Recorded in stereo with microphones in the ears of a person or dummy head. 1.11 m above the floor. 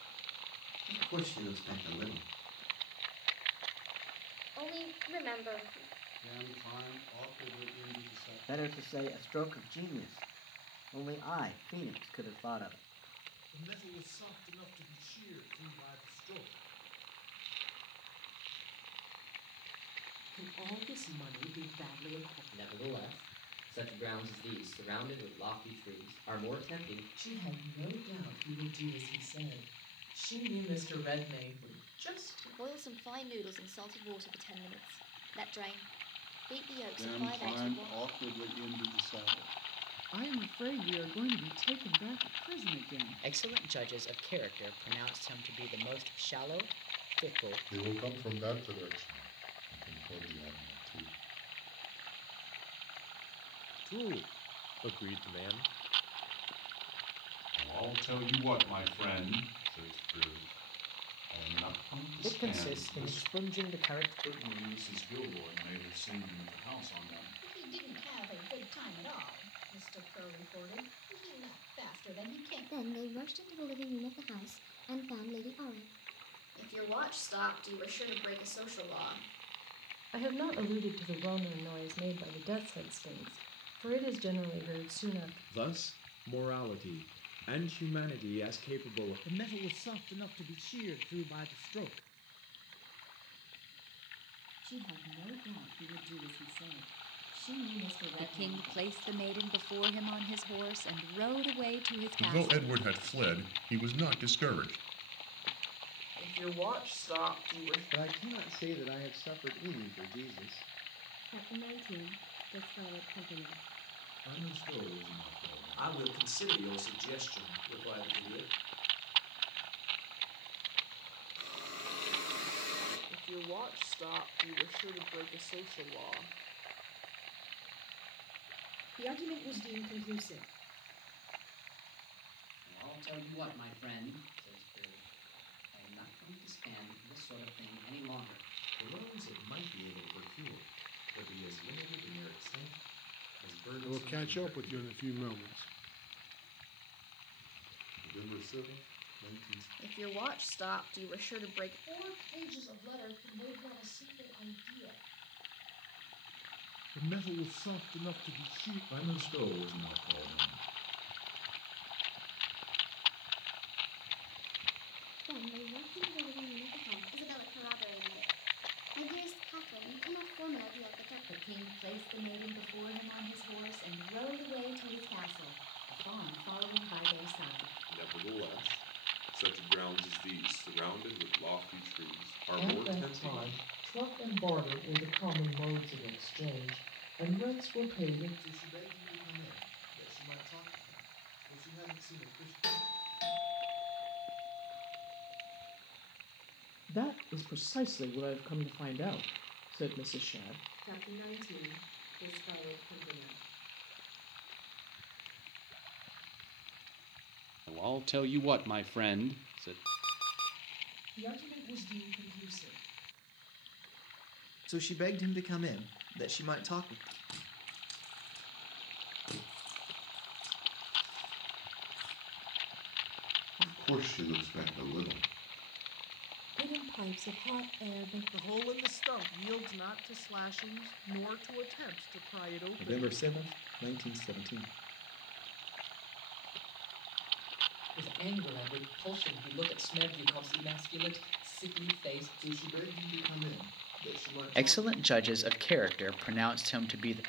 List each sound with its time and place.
0.9 s a man speaking: 80° left, 3.5 m
4.6 s a woman speaking: 5° right (ahead or behind), 2 m
6.2 s a man speaking: 65° left (ahead or behind), 5 m
8.5 s a man speaking: 20° left (ahead or behind), 1.2 m
13.5 s a man speaking: 75° left (ahead or behind), 4.5 m
20.3 s a woman speaking: centre (ahead or behind), 2.5 m
22.5 s a man speaking: 40° left (ahead or behind), 3.5 m
27.2 s a woman speaking: 60° left (ahead or behind), 5 m
32.6 s a woman speaking: 10° right (ahead or behind), 1.3 m
37.0 s a man speaking: 25° left (ahead or behind), 2.5 m
40.1 s a woman speaking: 15° left (ahead or behind), 1.1 m
43.2 s a man speaking: 45° right (ahead or behind), 0.8 m
47.7 s a man speaking: centre (ahead or behind), 3 m
53.9 s a man speaking: 25° left (ahead or behind), 0.5 m
57.6 s a man speaking: 50° left (ahead or behind), 7.5 m
62.2 s a man speaking: 15° left (ahead or behind), 1.2 m
64.2 s a man speaking: 45° left (ahead or behind), 5.5 m
67.4 s a woman speaking: 30° left (ahead or behind), 4 m
72.7 s a woman speaking: 20° left (ahead or behind), 1.7 m
76.5 s a woman speaking: 75° left (ahead or behind), 4.5 m
80.1 s a woman speaking: 20° right (ahead or behind), 1.6 m
85.5 s a man speaking: 45° left (ahead or behind), 1.0 m
89.2 s a man speaking: 50° left (ahead or behind), 0.6 m
94.6 s a woman speaking: 30° right (ahead or behind), 1.7 m
98.2 s a woman speaking: 70° right (ahead or behind), 0.5 m
102.2 s a man speaking: 60° right (ahead or behind), 0.9 m
106.2 s a woman speaking: 10° right (ahead or behind), 2 m
107.9 s a man speaking: 50° left (ahead or behind), 1.1 m
111.3 s a woman speaking: 50° left (ahead or behind), 0.9 m
114.2 s a man speaking: 75° left (ahead or behind), 2 m
115.8 s a man speaking: 85° left, 3.5 m
121.4 s a hiss: 70° left (ahead or behind), 4.5 m
123.1 s a woman speaking: 25° right (ahead or behind), 1.1 m
129.0 s a woman speaking: 10° right (ahead or behind), 3.5 m
132.7 s a man speaking: 50° left (ahead or behind), 7 m
138.8 s a man speaking: 60° left (ahead or behind), 4 m
143.8 s a man speaking: 10° left (ahead or behind), 0.7 m
148.0 s a man speaking: 75° left (ahead or behind), 2 m
149.8 s a woman speaking: 10° left (ahead or behind), 1.2 m
151.9 s a woman speaking: 30° left (ahead or behind), 4.5 m
156.9 s a man speaking: 60° left (ahead or behind), 0.9 m
158.9 s a man speaking: 75° left (ahead or behind), 2 m
165.3 s a woman speaking: 10° left (ahead or behind), 2.5 m
167.1 s a woman speaking: 80° left, 2.5 m
171.3 s a woman speaking: 60° left (ahead or behind), 4 m
177.9 s a man speaking: 55° left (ahead or behind), 2.5 m
182.6 s a woman speaking: 30° left (ahead or behind), 4 m
188.4 s a man speaking: 75° left (ahead or behind), 4.5 m
192.6 s a doorbell: 70° left (ahead or behind), 3 m
196.9 s a woman speaking: 15° left (ahead or behind), 1.2 m
200.8 s a woman speaking: 50° left (ahead or behind), 4 m
207.7 s a man speaking: 40° right (ahead or behind), 0.6 m
209.8 s an alarm clock: 25° left (ahead or behind), 1.3 m
211.2 s a woman speaking: 45° left (ahead or behind), 6 m
214.7 s a man speaking: 60° left (ahead or behind), 1.2 m
217.1 s chewing: 25° left (ahead or behind), 2.5 m
223.6 s a man speaking: 65° left (ahead or behind), 2.5 m
226.6 s a woman speaking: 50° right (ahead or behind), 0.9 m
228.3 s a woman speaking: 70° left (ahead or behind), 0.8 m
232.8 s a man speaking: 55° left (ahead or behind), 1.4 m
238.0 s a man speaking: 30° left (ahead or behind), 4.5 m
242.4 s a man speaking: 50° left (ahead or behind), 4.5 m
244.6 s a man speaking: 5° right (ahead or behind), 0.8 m